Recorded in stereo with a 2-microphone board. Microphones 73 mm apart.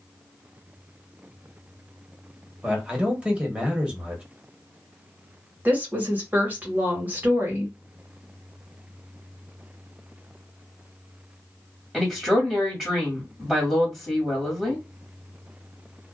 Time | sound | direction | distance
2.6 | a man speaking | 15° right (ahead or behind) | 1.0 m
5.7 | a woman speaking | 25° right (ahead or behind) | 1.3 m
11.9 | a woman speaking | 5° right (ahead or behind) | 1.6 m